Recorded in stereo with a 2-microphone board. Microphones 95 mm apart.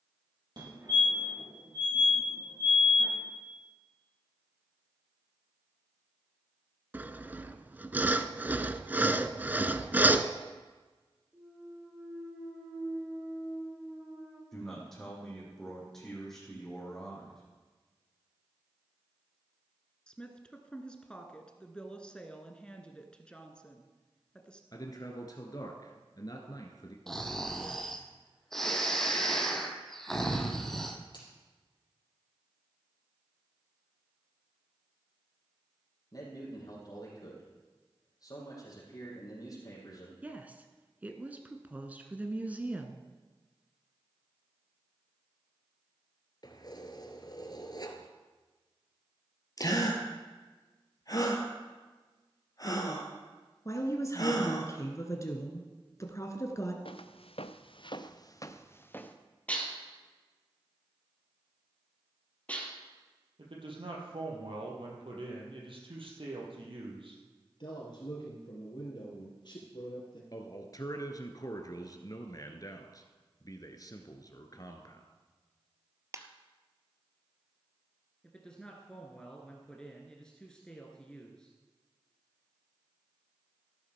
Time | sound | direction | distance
0.6 | a fire alarm | 50° right (ahead or behind) | 6.5 m
6.9 | sawing | 20° right (ahead or behind) | 0.6 m
11.3 | a clunk | 20° right (ahead or behind) | 4.5 m
14.5 | a man speaking | 5° left (ahead or behind) | 5 m
20.1 | a woman speaking | 10° left (ahead or behind) | 1.4 m
24.7 | a man speaking | 45° left (ahead or behind) | 1.5 m
27.1 | snoring | 5° left (ahead or behind) | 1.4 m
31.1 | a finger snap | 50° left (ahead or behind) | 4 m
36.1 | a man speaking | 45° left (ahead or behind) | 4.5 m
40.2 | a woman speaking | 15° right (ahead or behind) | 1.1 m
46.4 | keys jangling | 45° left (ahead or behind) | 1.2 m
49.6 | a gasp | 40° left (ahead or behind) | 1.8 m
53.6 | a woman speaking | 35° left (ahead or behind) | 1.4 m
56.9 | footsteps | 70° left (ahead or behind) | 1.0 m
59.5 | dishes clattering | 15° left (ahead or behind) | 2 m
63.4 | a man speaking | 65° right (ahead or behind) | 3.5 m
67.6 | a man speaking | 50° left (ahead or behind) | 3 m
70.3 | a man speaking | 40° left (ahead or behind) | 1.4 m
76.1 | a ringtone | 35° right (ahead or behind) | 1.0 m
78.2 | a man speaking | 10° left (ahead or behind) | 1.7 m